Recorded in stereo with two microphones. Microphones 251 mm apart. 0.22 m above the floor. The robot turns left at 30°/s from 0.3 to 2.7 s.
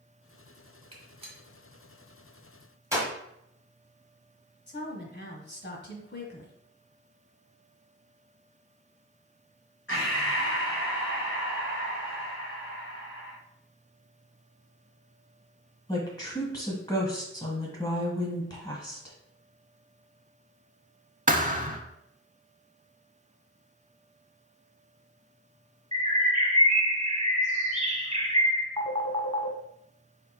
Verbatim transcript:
Solomon Owl stopped him quickly. Like troops of ghosts on the dry wind past.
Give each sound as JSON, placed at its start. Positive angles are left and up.
{"t": 0.9, "sound": "a gunshot", "side_deg": -25, "distance_m": 1.4}
{"t": 4.7, "sound": "a woman speaking", "side_deg": 40, "distance_m": 1.2}
{"t": 9.9, "sound": "breathing", "side_deg": 55, "distance_m": 2.5}
{"t": 15.9, "sound": "a woman speaking", "side_deg": 15, "distance_m": 1.3}
{"t": 21.3, "sound": "a thud", "side_deg": -35, "distance_m": 0.5}
{"t": 25.9, "sound": "a bird", "side_deg": -25, "distance_m": 1.0}
{"t": 28.8, "sound": "a phone ringing", "side_deg": 20, "distance_m": 0.7}